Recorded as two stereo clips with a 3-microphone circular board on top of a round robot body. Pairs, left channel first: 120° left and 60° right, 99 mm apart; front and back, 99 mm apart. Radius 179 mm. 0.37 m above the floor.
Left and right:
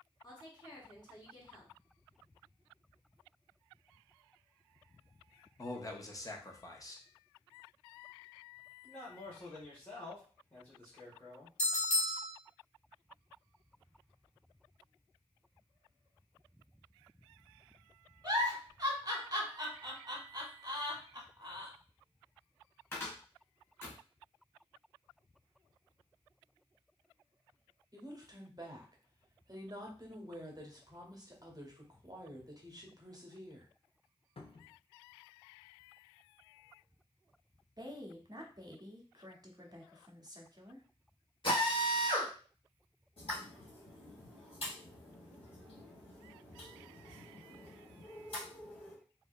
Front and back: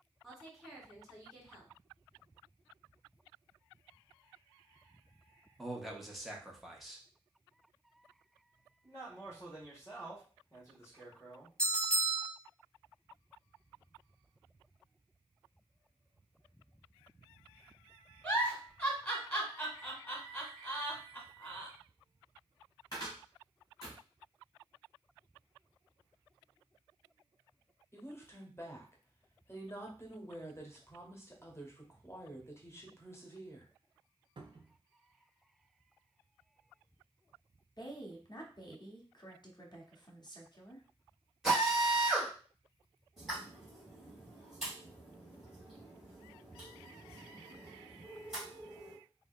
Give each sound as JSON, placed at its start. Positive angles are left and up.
{"t": 0.2, "sound": "a woman speaking", "azimuth_deg": 90, "distance_m": 2.0}
{"t": 5.6, "sound": "a man speaking", "azimuth_deg": 95, "distance_m": 0.9}
{"t": 8.8, "sound": "a man speaking", "azimuth_deg": 55, "distance_m": 1.8}
{"t": 11.6, "sound": "a bell", "azimuth_deg": 85, "distance_m": 1.9}
{"t": 18.2, "sound": "a giggle", "azimuth_deg": -60, "distance_m": 1.6}
{"t": 22.9, "sound": "a cupboard door", "azimuth_deg": 55, "distance_m": 1.5}
{"t": 27.9, "sound": "a woman speaking", "azimuth_deg": -45, "distance_m": 1.2}
{"t": 34.4, "sound": "a cupboard door", "azimuth_deg": 140, "distance_m": 0.5}
{"t": 37.8, "sound": "a woman speaking", "azimuth_deg": -25, "distance_m": 1.1}
{"t": 41.4, "sound": "a drill", "azimuth_deg": 95, "distance_m": 2.0}
{"t": 43.2, "sound": "a pop", "azimuth_deg": 95, "distance_m": 2.0}